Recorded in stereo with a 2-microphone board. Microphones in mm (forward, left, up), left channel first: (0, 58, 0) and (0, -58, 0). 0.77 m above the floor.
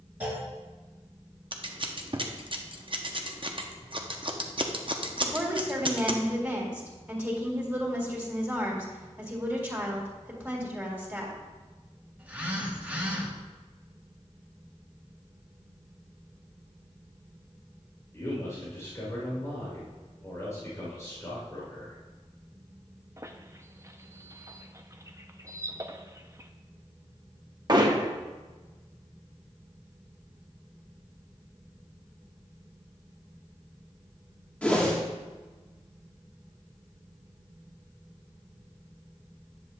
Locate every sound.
0.2 s a clunk: 15° right (ahead or behind), 4 m
1.5 s scissors: 50° right (ahead or behind), 0.7 m
5.2 s a woman speaking: 15° right (ahead or behind), 2 m
12.2 s a phone buzzing: 15° right (ahead or behind), 1.2 m
18.1 s a man speaking: 25° left (ahead or behind), 3 m
23.2 s a squeak: 25° right (ahead or behind), 0.5 m
27.7 s hammering: 40° right (ahead or behind), 0.8 m
34.6 s a whoosh: 10° left (ahead or behind), 1.2 m